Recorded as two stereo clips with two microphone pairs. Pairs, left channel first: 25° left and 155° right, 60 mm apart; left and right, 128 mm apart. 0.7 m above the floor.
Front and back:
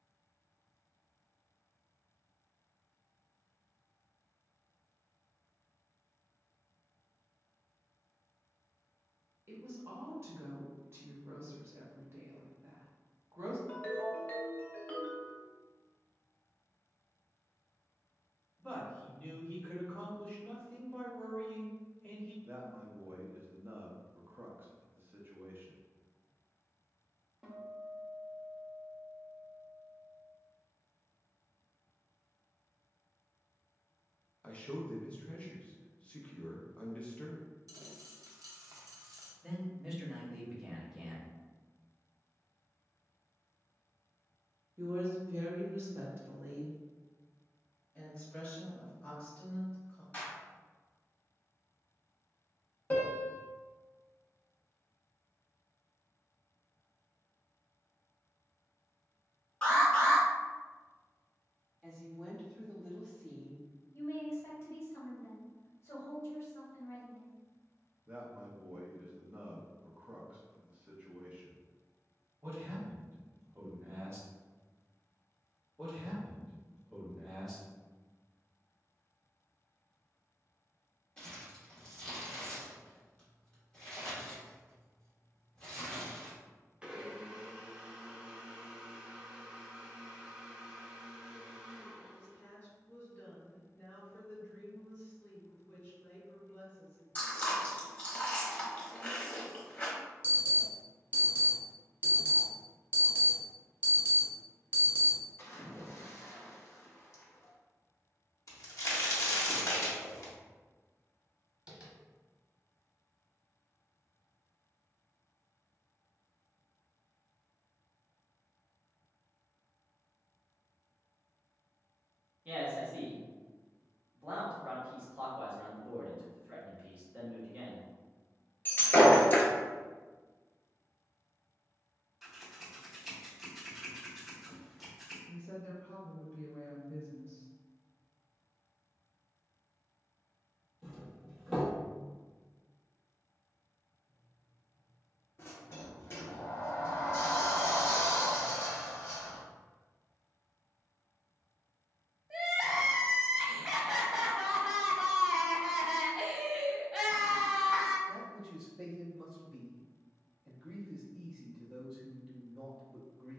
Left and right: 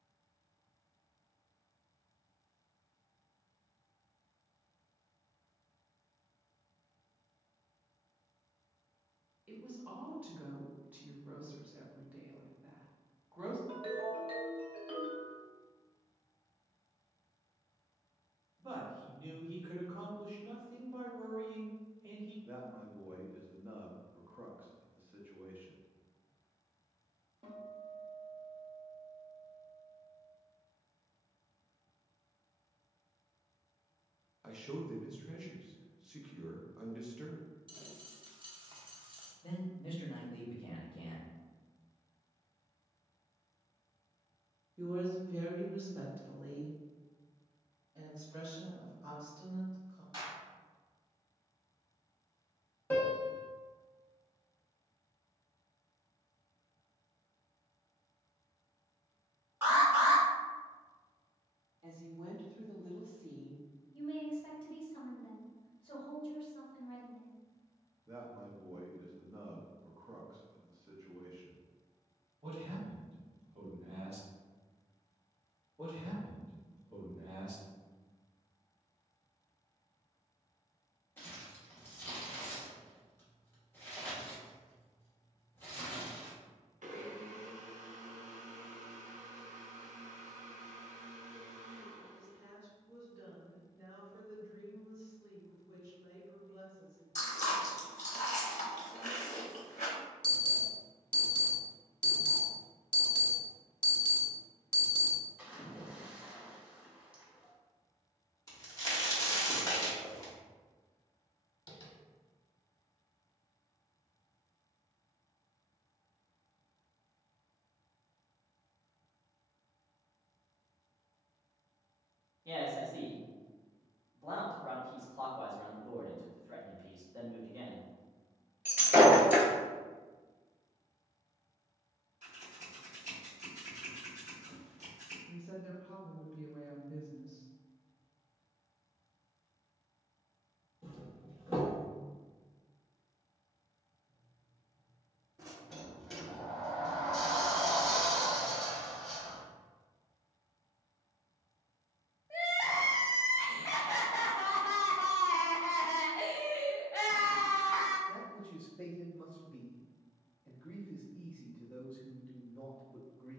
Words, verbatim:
It was odd to go to your grocer's every day like that. Groc- But he knew he could accomplish nothing by worrying, and he That, my boy, is the nub or crux of the situation. I showed them his treasures, secure, undisturbed. Then Mister Knightley began again. Yours very respectfully, an expression of obstinate con- As he went through the little scene, You may expect to be summoned then, so hold yourself in readiness. That, my boy, is the nub or crux of the situation. What happened? Odin asked. What happened? Odin asked. His task was done. Now for the dreamless sleep with which Maker blesses his. Yes, I see. Blount brought a piece clockwise around the board and took the threatening piece, then moved again. and said their papa would be away on business. That which is fated must be, and grief is easy to those who do not but grieve.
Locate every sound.
9.5 s a woman speaking: 165° right, 0.8 m
13.7 s a ringtone: 40° right, 0.7 m
18.6 s a man speaking: 35° right, 1.6 m
22.4 s a man speaking: 160° right, 0.5 m
27.4 s a guitar: 80° right, 0.7 m
34.4 s a man speaking: 5° left, 0.6 m
37.7 s a dropped coin: 140° right, 0.6 m
39.4 s a man speaking: 120° left, 0.8 m
44.8 s a woman speaking: 160° right, 0.8 m
48.0 s a woman speaking: 40° right, 1.5 m
50.1 s a clap: 40° right, 1.4 m
52.9 s a piano: 35° left, 0.8 m
59.6 s an alarm: 30° right, 1.6 m
61.8 s a woman speaking: 70° right, 1.3 m
63.9 s a woman speaking: 50° left, 1.2 m
68.1 s a man speaking: 120° right, 0.6 m
72.4 s a man speaking: 120° right, 1.1 m
75.8 s a man speaking: 60° right, 1.3 m
81.2 s crumpling: 65° left, 1.1 m
86.8 s a blender: 80° right, 0.5 m
92.1 s a woman speaking: 25° right, 1.5 m
97.2 s chewing: 80° left, 0.9 m
100.2 s an alarm: 160° left, 0.6 m
105.4 s a splash: 10° right, 1.0 m
108.5 s a crack: 35° left, 0.9 m
111.7 s tapping: 130° left, 0.9 m
122.5 s a man speaking: 130° right, 1.0 m
128.7 s breaking glass: 15° right, 0.9 m
132.2 s scissors: 65° right, 0.8 m
135.3 s a woman speaking: straight ahead, 0.5 m
140.8 s a doorbell: 55° right, 1.2 m
144.1 s a pop: 20° right, 0.6 m
145.7 s a sliding door: 10° left, 0.7 m
152.3 s crying: 125° left, 0.5 m
158.1 s a man speaking: 135° left, 0.7 m